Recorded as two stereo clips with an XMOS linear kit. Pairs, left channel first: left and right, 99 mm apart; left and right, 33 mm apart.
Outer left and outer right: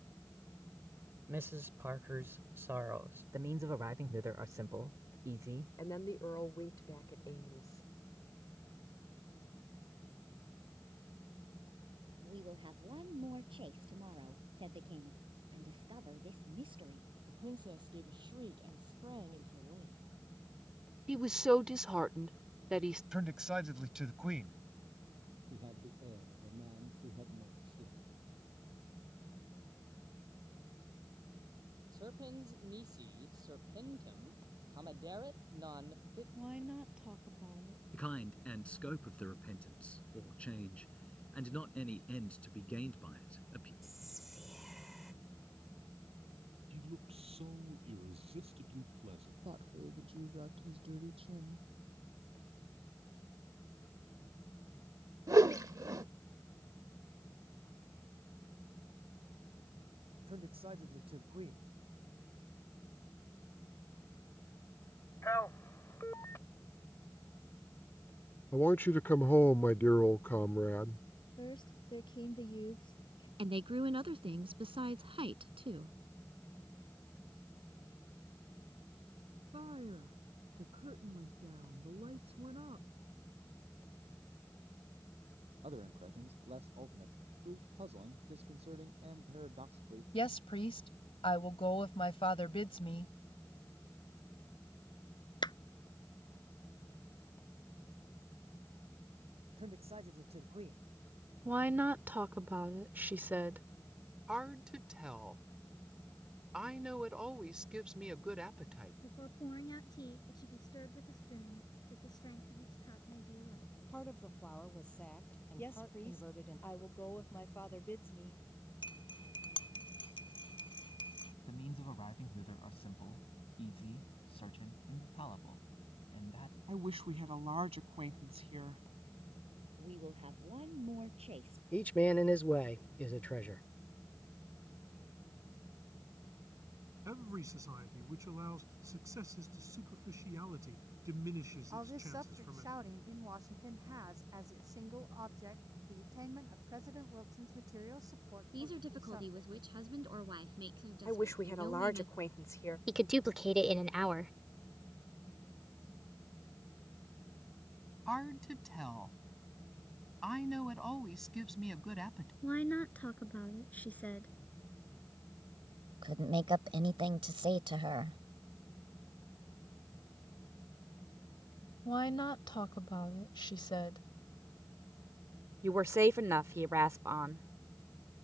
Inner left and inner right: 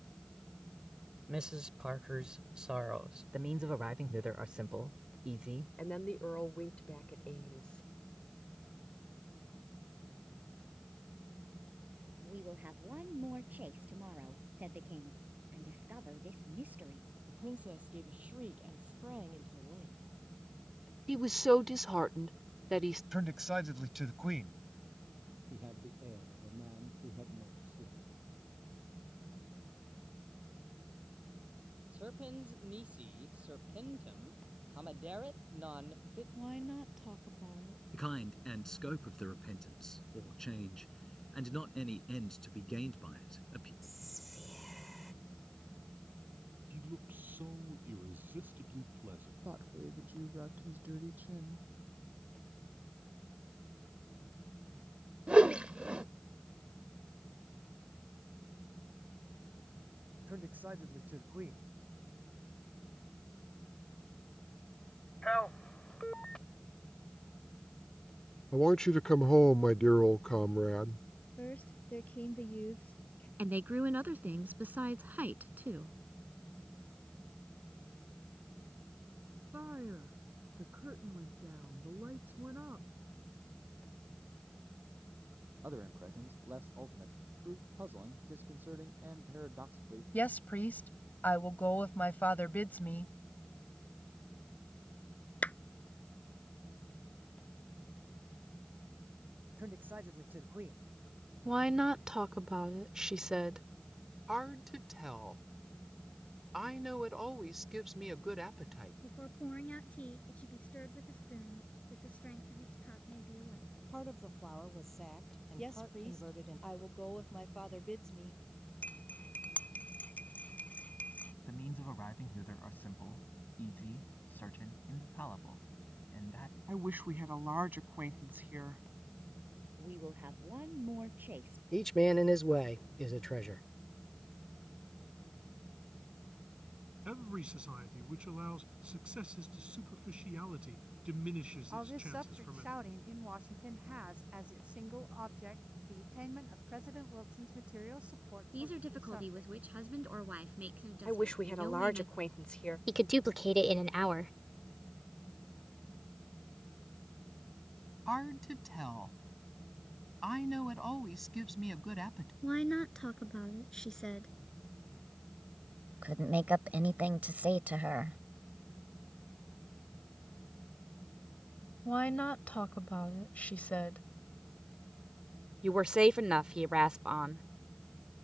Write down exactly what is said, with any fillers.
Missus Parker's sorrows. The means of arriving thither are simple, easy. And then the Earl winked back at Amy. We will have one more chase tomorrow, said the king, and discover this mystery. The princess gave a shriek and sprang into the room. He was so disheartened that he turned excitedly to the queen. He had the air of a man who had no fear. Serpens nisi serpentum comederit non fit. Why not talk about it? The kind and scope of the repentance, or change, and not any end to be gained by it, appears. He looked so irresistibly pleasant. Thoughtfully to ease out his dirty sin. Turned excitedly to the queen. Help! I want you to come home, my dear old comrade. First, there came the youth. And they grew in other things besides height, too. Sire, the curtain went down, the lights went up. Other impressions, less ultimate, proved puzzling, disconcerting, and paradoxically. Yes, priest, I will go if my father bids me. Turned excitedly to the queen. Why not talk about it, she said. Hard to tell. I know it always gives me a good appetite. Before pouring out tea, it should be stirred with a spoon, that the strength of its cup may be alert. Part of the flour was sacked, and yes, part priest, converted in. I will go if my father bids me. The means of arriving hither are simple, easy, certain, infallible, and that. I wish we had a large acquaintance here. We will have one more chase. Each man in his way is a treasure. Every society which allows successes to superficiality diminishes its chances from it. All this suffrage shouting in Washington has as its single object the attainment of President Wilson's material support. These are difficulty with which husband or wife makes injustice. I wish we had a large acquaintance here. He could duplicate it in an hour. Hard to tell. I know it always gives me a good appetite. Why not talk about it, she said. Couldn't make up anything to say to her. Why not talk about it, she said. You were safe enough, he rasped on.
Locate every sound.
1.3 s a man speaking: 25° right (ahead or behind)
3.3 s a man speaking: 30° right (ahead or behind)
5.8 s a woman speaking: 40° left (ahead or behind)
12.2 s a woman speaking: 55° right (ahead or behind)
17.3 s a woman speaking: 45° right (ahead or behind)
21.1 s a woman speaking: 5° right (ahead or behind)
23.1 s a man speaking: 5° right (ahead or behind)
25.5 s a man speaking: 50° right (ahead or behind)
31.9 s a man speaking: 40° right (ahead or behind)
36.4 s a woman speaking: 10° right (ahead or behind)
37.9 s a man speaking: 10° left (ahead or behind)
43.8 s whispering: centre (ahead or behind)
46.7 s a man speaking: 75° right (ahead or behind)
49.4 s a woman speaking: 65° right (ahead or behind)
55.3 s a whoosh: 35° right (ahead or behind)
60.3 s a man speaking: 65° right (ahead or behind)
65.2 s a man speaking: 25° left (ahead or behind)
68.5 s a man speaking: 20° left (ahead or behind)
71.4 s a woman speaking: 50° left (ahead or behind)
73.4 s a woman speaking: 60° right (ahead or behind)
79.5 s a woman speaking: 75° right (ahead or behind)
85.6 s a man speaking: 85° right
90.1 s a woman speaking: 65° left (ahead or behind)
95.4 s a clap: 45° left (ahead or behind)
99.6 s a man speaking: 75° right (ahead or behind)
101.5 s a woman speaking: 20° right (ahead or behind)
104.3 s a woman speaking: 10° right (ahead or behind)
109.0 s a woman speaking: 40° left (ahead or behind)
113.9 s a woman speaking: 10° left (ahead or behind)
115.6 s a woman speaking: 20° left (ahead or behind)
118.8 s cutlery clinking: 55° left (ahead or behind)
121.5 s a man speaking: 70° left (ahead or behind)
126.7 s a woman speaking: 70° right (ahead or behind)
129.8 s a woman speaking: 80° right
131.7 s a man speaking: 15° left (ahead or behind)
137.1 s a man speaking: 30° right (ahead or behind)
141.7 s a woman speaking: 35° right (ahead or behind)
148.5 s a woman speaking: 50° right (ahead or behind)
151.1 s a woman speaking: 30° left (ahead or behind)
152.9 s a woman speaking: 5° right (ahead or behind)
158.1 s a woman speaking: 5° left (ahead or behind)
162.4 s a woman speaking: 15° left (ahead or behind)
166.0 s a woman speaking: 55° right (ahead or behind)
171.8 s a woman speaking: 50° left (ahead or behind)
175.6 s a woman speaking: 25° right (ahead or behind)